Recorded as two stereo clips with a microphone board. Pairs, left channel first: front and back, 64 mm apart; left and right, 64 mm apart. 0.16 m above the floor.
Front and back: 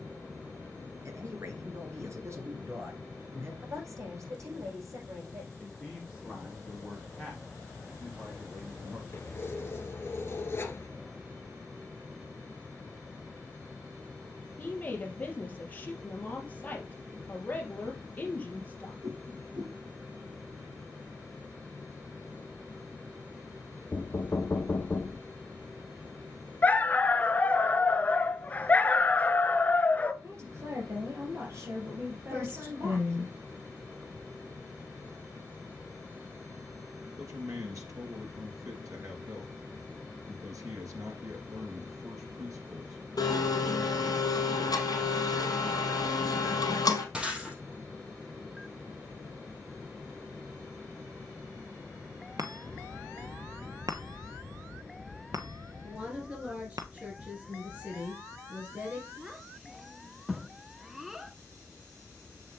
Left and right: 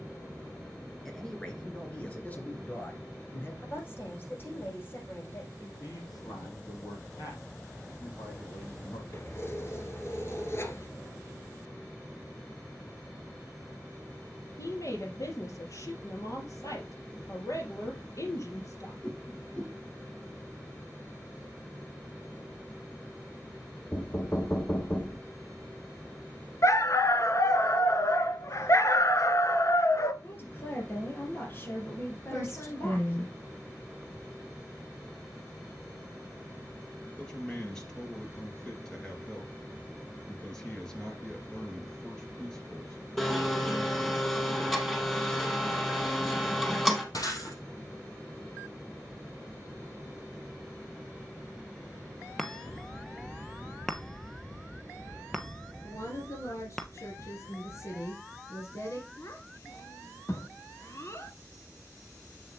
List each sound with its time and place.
1.1 s a man speaking: 170° left, 2 m; by 3.5 s 135° left, 2.5 m
3.6 s a woman speaking: 140° left, 7 m
5.6 s a man speaking: 100° left, 6 m
9.1 s keys jangling: 45° left, 1.9 m
14.6 s a woman speaking: 65° left, 3.5 m
19.0 s a whoosh: 165° left, 4 m
23.9 s knocking: 35° left, 1.0 m
26.6 s a dog barking: 60° left, 0.7 m
30.2 s a woman speaking: 140° left, 3.5 m
32.3 s a woman speaking: 135° left, 4 m
37.2 s a man speaking: 165° left, 3.5 m
43.2 s a blender: straight ahead, 2.5 m
47.1 s breaking glass: 105° left, 3.5 m
52.4 s a chime: 170° left, 0.9 m
55.8 s a woman speaking: 115° left, 2.5 m
59.2 s a child speaking: 95° left, 1.0 m